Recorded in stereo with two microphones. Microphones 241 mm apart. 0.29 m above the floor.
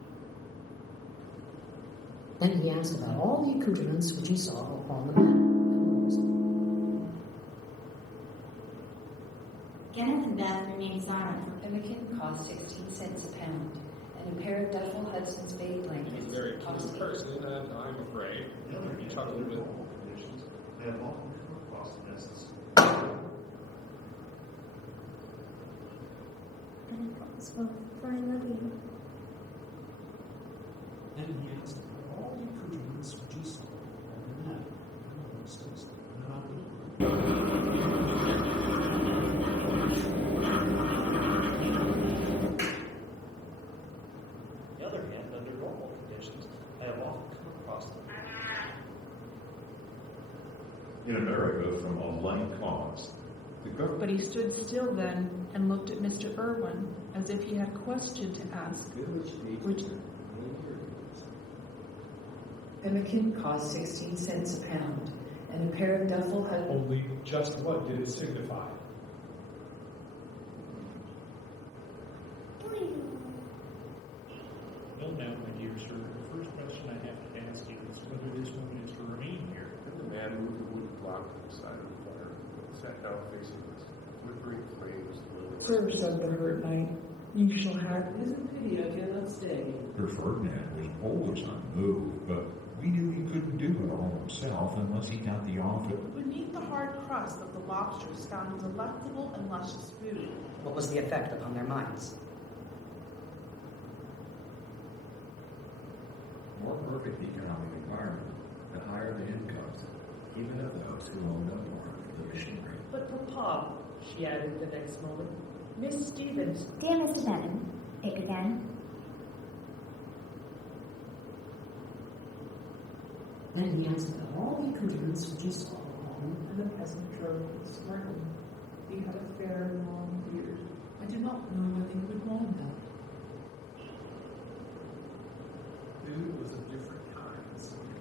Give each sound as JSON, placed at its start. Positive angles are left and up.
{"t": 2.4, "sound": "a man speaking", "side_deg": 15, "distance_m": 0.9}
{"t": 5.2, "sound": "a piano", "side_deg": -30, "distance_m": 0.7}
{"t": 9.9, "sound": "a woman speaking", "side_deg": 25, "distance_m": 3.0}
{"t": 11.6, "sound": "a woman speaking", "side_deg": 20, "distance_m": 1.9}
{"t": 16.0, "sound": "a man speaking", "side_deg": 25, "distance_m": 1.1}
{"t": 18.6, "sound": "a man speaking", "side_deg": 40, "distance_m": 3.5}
{"t": 22.8, "sound": "a door slam", "side_deg": 20, "distance_m": 1.0}
{"t": 26.9, "sound": "a woman speaking", "side_deg": 15, "distance_m": 0.9}
{"t": 31.1, "sound": "a man speaking", "side_deg": 0, "distance_m": 3.0}
{"t": 37.0, "sound": "writing", "side_deg": -5, "distance_m": 1.9}
{"t": 42.6, "sound": "a clap", "side_deg": 45, "distance_m": 1.6}
{"t": 44.8, "sound": "a man speaking", "side_deg": -25, "distance_m": 1.0}
{"t": 48.1, "sound": "a cat meowing", "side_deg": 5, "distance_m": 1.8}
{"t": 51.0, "sound": "a man speaking", "side_deg": 20, "distance_m": 1.4}
{"t": 54.0, "sound": "a woman speaking", "side_deg": 5, "distance_m": 1.0}
{"t": 58.8, "sound": "a man speaking", "side_deg": -25, "distance_m": 2.0}
{"t": 62.8, "sound": "a woman speaking", "side_deg": -15, "distance_m": 1.6}
{"t": 66.7, "sound": "a man speaking", "side_deg": 25, "distance_m": 1.0}
{"t": 72.6, "sound": "a child speaking", "side_deg": -30, "distance_m": 1.0}
{"t": 75.0, "sound": "a man speaking", "side_deg": 35, "distance_m": 1.2}
{"t": 79.8, "sound": "a man speaking", "side_deg": 20, "distance_m": 1.1}
{"t": 85.6, "sound": "a woman speaking", "side_deg": 5, "distance_m": 1.2}
{"t": 88.1, "sound": "a woman speaking", "side_deg": 35, "distance_m": 3.5}
{"t": 90.0, "sound": "a man speaking", "side_deg": -35, "distance_m": 1.4}
{"t": 96.0, "sound": "a woman speaking", "side_deg": 5, "distance_m": 1.4}
{"t": 100.6, "sound": "a man speaking", "side_deg": 0, "distance_m": 1.1}
{"t": 106.5, "sound": "a man speaking", "side_deg": 45, "distance_m": 1.8}
{"t": 112.9, "sound": "a woman speaking", "side_deg": 20, "distance_m": 1.5}
{"t": 116.8, "sound": "a woman speaking", "side_deg": -5, "distance_m": 1.4}
{"t": 123.5, "sound": "a man speaking", "side_deg": 10, "distance_m": 3.5}
{"t": 126.4, "sound": "a woman speaking", "side_deg": 30, "distance_m": 4.0}
{"t": 131.0, "sound": "a woman speaking", "side_deg": 60, "distance_m": 2.5}
{"t": 136.0, "sound": "a man speaking", "side_deg": 10, "distance_m": 3.0}